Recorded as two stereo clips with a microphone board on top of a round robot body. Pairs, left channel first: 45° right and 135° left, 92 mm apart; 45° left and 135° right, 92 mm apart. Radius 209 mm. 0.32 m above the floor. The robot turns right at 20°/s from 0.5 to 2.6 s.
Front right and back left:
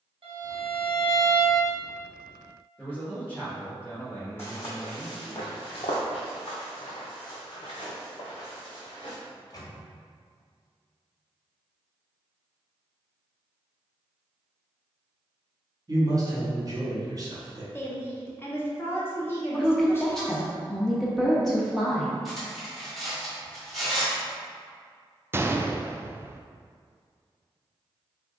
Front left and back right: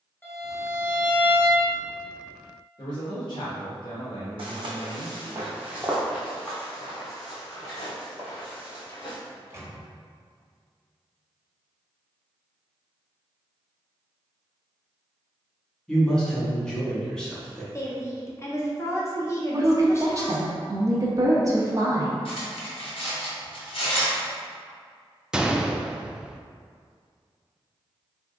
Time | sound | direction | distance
0.2 | a violin | 115° left | 1.4 m
2.8 | a man speaking | 30° left | 1.6 m
4.4 | footsteps | 110° right | 1.0 m
9.3 | a microwave | 80° right | 1.2 m
15.9 | a man speaking | 125° left | 1.8 m
17.7 | a woman speaking | 5° left | 1.4 m
19.5 | a woman speaking | 130° right | 1.0 m
22.2 | cutlery clinking | 45° left | 1.6 m
25.3 | a gunshot | 155° left | 0.6 m